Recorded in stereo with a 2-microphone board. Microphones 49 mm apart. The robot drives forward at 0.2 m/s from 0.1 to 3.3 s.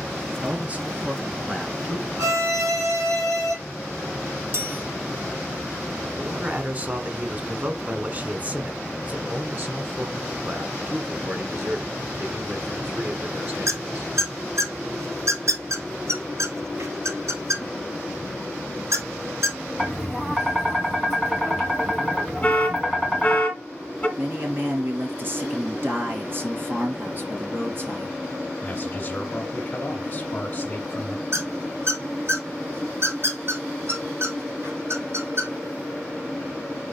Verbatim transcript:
Tell support loud. Laura Adder saw that he was provoked by what she had said, so only the small fork loud. Proof reporting deserted, leaving with her three of the ghost animals. Many a man we left to sicken and die at some farmhouse by the roadside. Messages are abruptly cut off. Sparks leap from them.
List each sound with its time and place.
0.4 s a man speaking: 25° right (ahead or behind), 1.6 m; by 2.1 s 20° right (ahead or behind), 1.8 m
2.2 s a violin: 80° right, 2 m; by 3.5 s 85° right, 2 m
4.5 s a chime: 55° right (ahead or behind), 3 m
6.2 s a man speaking: 30° right (ahead or behind), 1.2 m
9.3 s a man speaking: 40° right (ahead or behind), 1.8 m
13.7 s a squeak: 70° right (ahead or behind), 1.0 m
19.8 s tapping: 5° right (ahead or behind), 2.5 m
22.4 s an alarm: 20° left (ahead or behind), 2.5 m
24.2 s a man speaking: 40° right (ahead or behind), 2.5 m
28.6 s a man speaking: 30° left (ahead or behind), 1.2 m
31.3 s a squeak: 55° right (ahead or behind), 1.9 m